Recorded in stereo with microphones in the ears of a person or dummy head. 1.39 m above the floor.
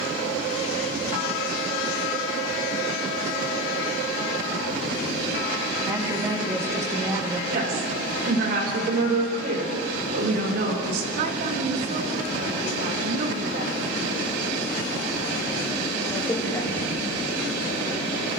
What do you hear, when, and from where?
5.9 s a woman speaking: 20° right (ahead or behind), 1.9 m
7.5 s a woman speaking: 60° right (ahead or behind), 5 m
11.1 s a woman speaking: 50° right (ahead or behind), 1.7 m
16.1 s a crack: 15° left (ahead or behind), 3.5 m